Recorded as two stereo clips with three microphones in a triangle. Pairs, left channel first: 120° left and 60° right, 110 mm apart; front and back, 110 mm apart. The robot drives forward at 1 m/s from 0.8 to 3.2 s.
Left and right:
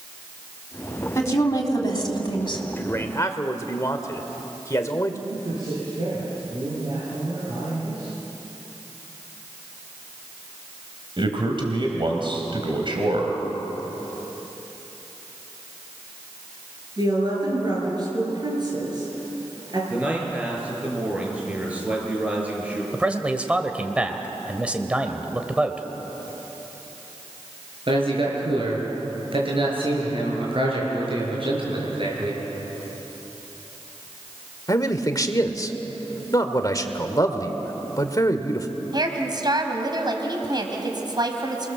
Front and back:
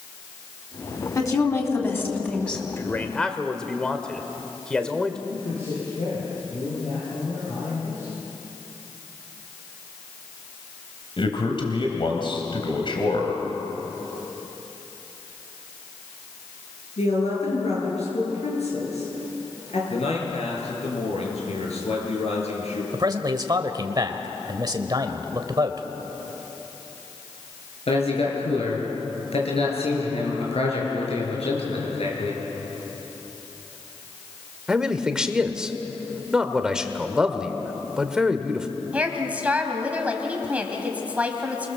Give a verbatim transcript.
But you'll make the best of things. You could reign afterwards if you want to. He has only... It occurred to me at once to go ashore. The eleven brothers were princes. At the night passed at the moorings near a slightly rising shore. But presently his father came back, and missing Diamond, looked about. But as he got cooler, that did not seem to him a project worthy of a gentleman, exactly. I really think she is. Not what I should call lovely, but very beautiful. Hair can starve and wither like any plant that gets its life from its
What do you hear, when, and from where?
1.1 s a woman speaking: 55° left, 3.5 m; by 2.6 s 85° left, 3 m
2.8 s a man speaking: 55° left, 1.7 m; by 5.2 s 80° left, 1.6 m
5.3 s a man speaking: 20° right, 9 m
11.2 s a man speaking: 30° right, 2.5 m
17.0 s a woman speaking: 10° right, 8 m
19.9 s a man speaking: 15° left, 5.5 m
22.9 s a man speaking: 135° right, 1.4 m
27.9 s a man speaking: 25° right, 7 m
34.7 s a man speaking: 100° left, 1.4 m
38.9 s a woman speaking: 105° right, 3 m